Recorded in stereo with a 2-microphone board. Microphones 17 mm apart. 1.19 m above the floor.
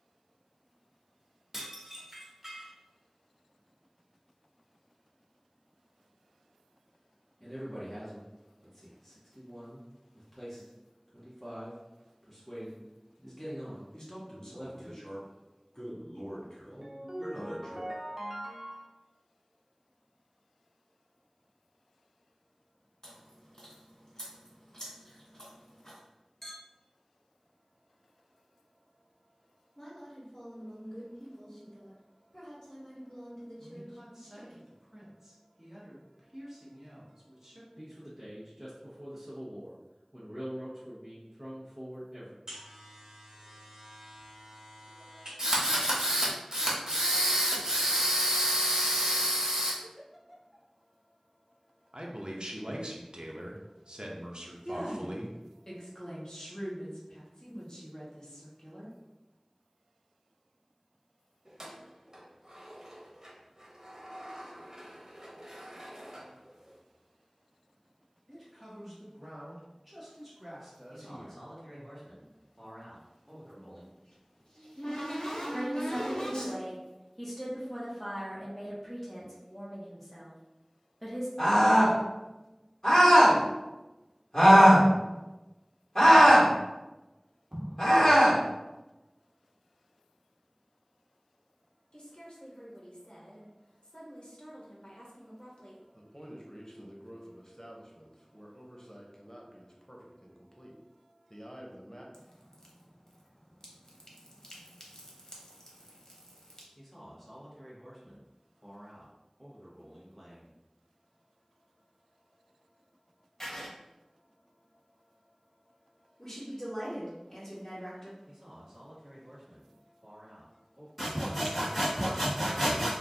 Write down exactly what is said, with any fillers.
And everybody has them. Let's see, sixty-one, replace twenty-five, persuading. He's getting on. He stopped himself with a sharp, "Good Lord, Carol, you're not a jerk." My lot had fallen among good people, she thought. Perhaps I might belong to the church. When he caught sight of the prince, he uttered piercing yells which shook. These were the days just before the Civil War, when railroads were being thrown forward everywhere. "I believe she likes you, Taylor," said Mercer thoughtfully. Exclaimed shrewd Miss Patsy when she read this circular. The ground just as grass does. He's on a solitary horseman, far out, over rolling. Turning suddenly this way, he stood before the fire and made a pretense of warming himself. But his ah ah ah ah ah. She scarcely heard what he said, and suddenly startled him by asking abruptly, "The point is reached in the growth of establishments where oversight cannot be as perfect and complete. The eye of the map." He saw a solitary horseman, far out, over the rolling plain. "We should be delighted," answered Ned Rector. He saw a solitary horseman, far out, over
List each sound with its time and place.
1.5 s dishes clattering: 20° right (ahead or behind), 0.6 m
7.4 s a man speaking: 5° left (ahead or behind), 0.9 m
13.9 s a man speaking: 40° left (ahead or behind), 1.0 m
16.8 s a ringtone: 20° right (ahead or behind), 0.6 m
23.0 s chewing: 30° left (ahead or behind), 1.9 m
26.4 s a clink: 10° left (ahead or behind), 0.6 m
29.8 s a woman speaking: 35° left (ahead or behind), 1.3 m
33.6 s a woman speaking: 25° right (ahead or behind), 1.0 m
37.8 s a man speaking: 15° right (ahead or behind), 0.8 m
42.5 s a buzzer: 40° right (ahead or behind), 1.5 m
45.4 s a drill: 45° right (ahead or behind), 0.8 m
49.8 s a giggle: centre (ahead or behind), 0.5 m
51.9 s a man speaking: 60° right (ahead or behind), 0.5 m
54.6 s a woman speaking: 50° left (ahead or behind), 1.0 m
61.5 s keys jangling: 35° right (ahead or behind), 0.6 m
68.3 s a man speaking: 5° right (ahead or behind), 1.4 m
70.9 s a man speaking: 20° left (ahead or behind), 1.2 m
73.9 s a cupboard door: 60° left (ahead or behind), 0.8 m
75.5 s a woman speaking: 15° left (ahead or behind), 0.8 m
81.4 s a scream: 30° left (ahead or behind), 1.3 m
87.5 s an explosion: 60° right (ahead or behind), 0.7 m
91.9 s a woman speaking: 80° left, 0.9 m
95.9 s a man speaking: 35° left (ahead or behind), 0.6 m
102.1 s dripping: 35° left (ahead or behind), 0.6 m
106.8 s a man speaking: 5° left (ahead or behind), 0.9 m
113.4 s writing: 20° left (ahead or behind), 0.6 m
116.2 s a woman speaking: 30° left (ahead or behind), 1.3 m
118.2 s a man speaking: 55° right (ahead or behind), 1.2 m
121.0 s sawing: centre (ahead or behind), 1.6 m